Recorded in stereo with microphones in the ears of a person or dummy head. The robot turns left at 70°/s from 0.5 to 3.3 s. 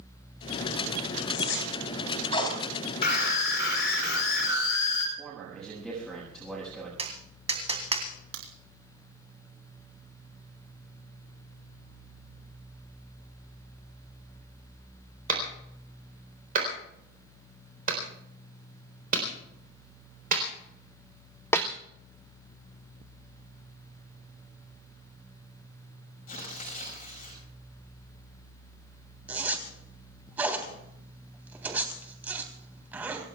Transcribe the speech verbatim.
Former is indifferent to what is going on.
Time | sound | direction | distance
1.3 | a zipper | 75° left (ahead or behind) | 4 m
3.0 | a scream | 55° left (ahead or behind) | 3 m
5.2 | a man speaking | centre (ahead or behind) | 6 m
7.0 | tapping | 30° right (ahead or behind) | 2.5 m
8.3 | a crack | 75° right (ahead or behind) | 4 m
15.3 | a clap | 45° right (ahead or behind) | 3.5 m
21.5 | a snare drum | 15° left (ahead or behind) | 0.7 m
26.3 | tearing paper | 45° left (ahead or behind) | 5.5 m
29.3 | a zipper | 10° right (ahead or behind) | 3.5 m